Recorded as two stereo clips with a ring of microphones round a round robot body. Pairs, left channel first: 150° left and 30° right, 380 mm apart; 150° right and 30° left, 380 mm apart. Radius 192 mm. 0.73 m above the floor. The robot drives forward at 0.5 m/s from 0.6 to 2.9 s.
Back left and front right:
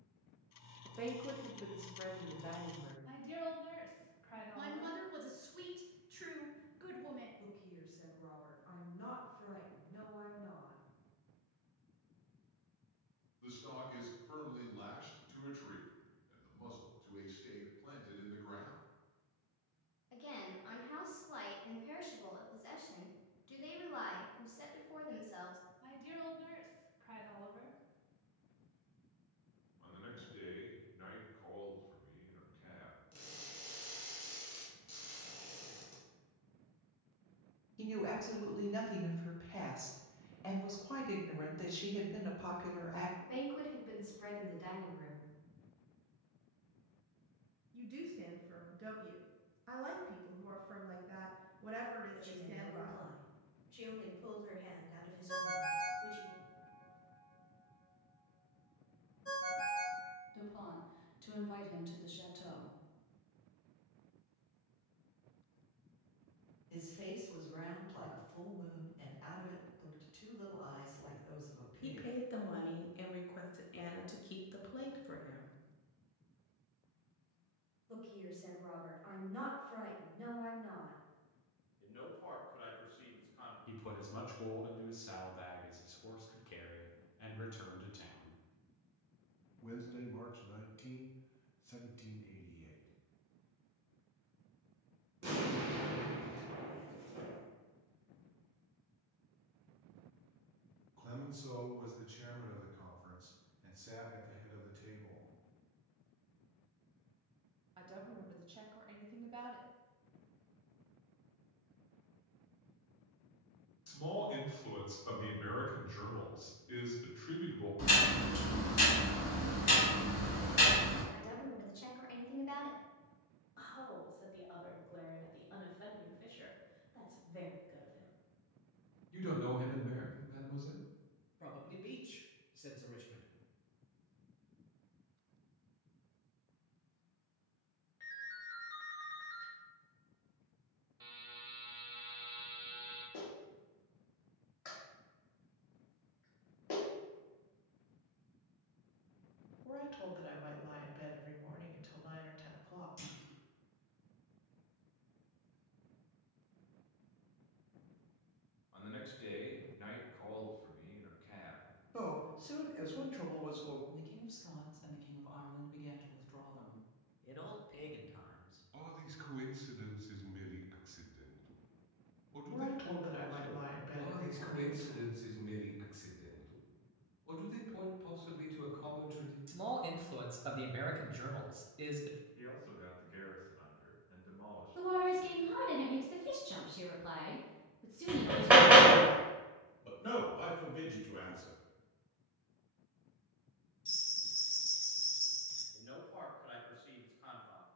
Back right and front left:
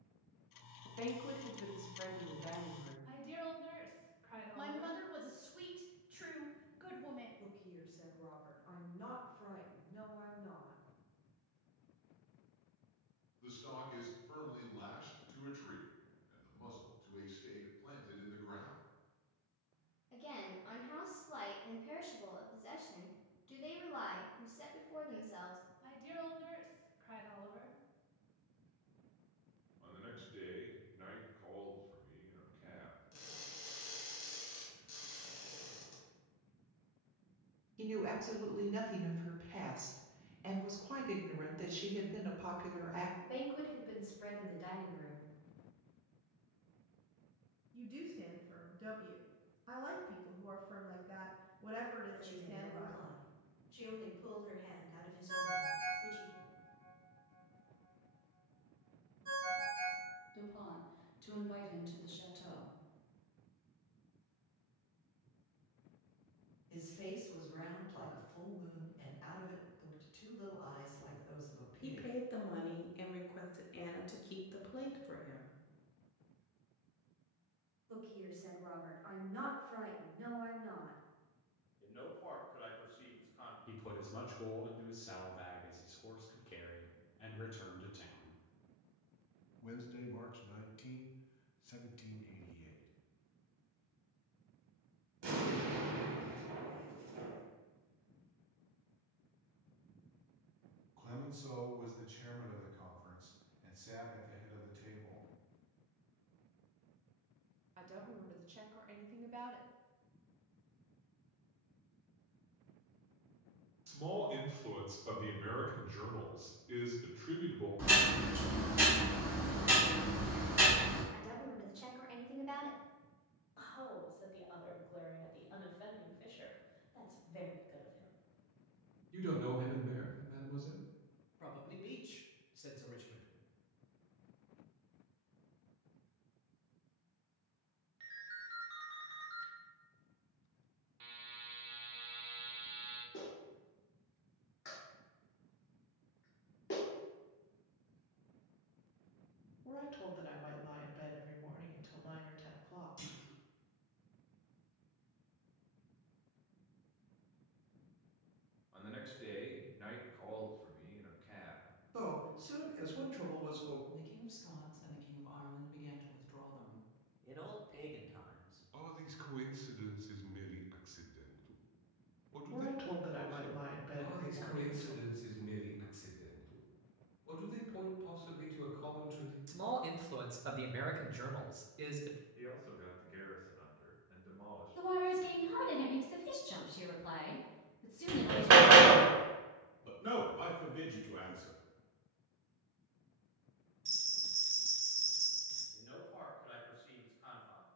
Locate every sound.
0.8 s a woman speaking: 110° right, 0.6 m; by 2.9 s 160° right, 1.3 m
3.0 s a woman speaking: 75° left, 0.9 m
4.5 s a woman speaking: 50° right, 0.5 m
7.4 s a woman speaking: 145° left, 1.0 m
13.4 s a man speaking: 175° left, 1.4 m
20.1 s a woman speaking: 140° left, 0.8 m
25.8 s a woman speaking: 30° left, 1.0 m
29.8 s a man speaking: 100° left, 1.2 m
33.1 s crushing: 140° right, 1.0 m
37.8 s a woman speaking: 80° left, 0.7 m
43.2 s a woman speaking: straight behind, 1.4 m
47.7 s a woman speaking: 20° right, 0.9 m
52.1 s a woman speaking: 175° left, 1.9 m
55.3 s a ringtone: 85° left, 1.0 m
60.3 s a woman speaking: 145° left, 1.0 m
66.7 s a woman speaking: 175° right, 1.8 m
71.8 s a woman speaking: 175° left, 0.5 m
77.9 s a woman speaking: 60° left, 1.9 m
81.8 s a man speaking: 145° left, 0.9 m
83.7 s a man speaking: 145° left, 0.6 m
89.6 s a man speaking: 130° right, 0.6 m
95.2 s an explosion: 30° left, 1.5 m
101.0 s a man speaking: 20° left, 1.2 m
107.8 s a woman speaking: 20° left, 0.5 m
113.9 s a man speaking: 100° left, 1.4 m
117.8 s ticking: 115° left, 1.3 m
121.1 s a woman speaking: 115° left, 0.9 m
123.6 s a woman speaking: 145° right, 1.8 m
129.1 s a man speaking: 100° left, 1.4 m
131.4 s a man speaking: 145° right, 0.9 m
138.0 s a ringtone: 65° left, 0.7 m
141.0 s a buzzer: 50° left, 0.7 m
143.1 s a clap: 145° left, 1.1 m
149.7 s a woman speaking: 140° left, 1.2 m
153.0 s a clunk: 130° left, 1.4 m
158.7 s a man speaking: 120° left, 1.0 m
161.9 s a man speaking: 65° left, 1.0 m
163.9 s a woman speaking: 175° right, 1.0 m
167.2 s a man speaking: 105° left, 0.7 m
168.7 s a man speaking: 20° left, 0.6 m
172.5 s a woman speaking: 115° left, 1.1 m
174.0 s a man speaking: 170° left, 1.5 m
179.5 s a man speaking: 30° left, 0.6 m
182.3 s a man speaking: 105° left, 1.6 m
184.8 s a woman speaking: 125° right, 0.8 m
188.1 s hammering: 55° left, 0.6 m
189.8 s a man speaking: 80° left, 1.7 m
193.8 s a bell: 70° left, 0.7 m
195.7 s a man speaking: 155° left, 1.5 m